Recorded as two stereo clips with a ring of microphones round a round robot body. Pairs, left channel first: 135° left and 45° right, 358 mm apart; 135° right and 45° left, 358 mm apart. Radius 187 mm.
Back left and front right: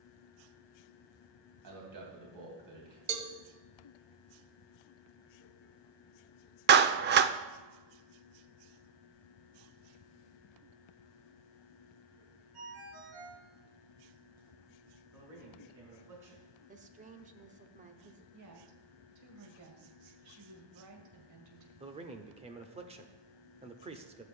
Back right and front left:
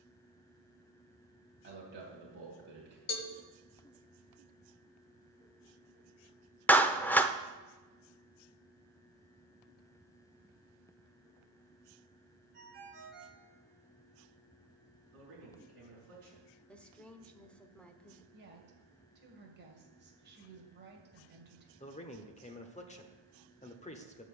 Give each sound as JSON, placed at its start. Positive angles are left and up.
{"t": 1.6, "sound": "a man speaking", "azimuth_deg": -15, "distance_m": 2.5}
{"t": 3.1, "sound": "a cowbell", "azimuth_deg": -90, "distance_m": 1.3}
{"t": 6.7, "sound": "a clap", "azimuth_deg": -55, "distance_m": 0.6}
{"t": 12.5, "sound": "a ringtone", "azimuth_deg": -20, "distance_m": 2.5}
{"t": 15.1, "sound": "a man speaking", "azimuth_deg": -10, "distance_m": 5.5}
{"t": 16.7, "sound": "a woman speaking", "azimuth_deg": -55, "distance_m": 0.9}
{"t": 18.3, "sound": "a woman speaking", "azimuth_deg": -15, "distance_m": 2.0}
{"t": 21.8, "sound": "a man speaking", "azimuth_deg": -95, "distance_m": 1.1}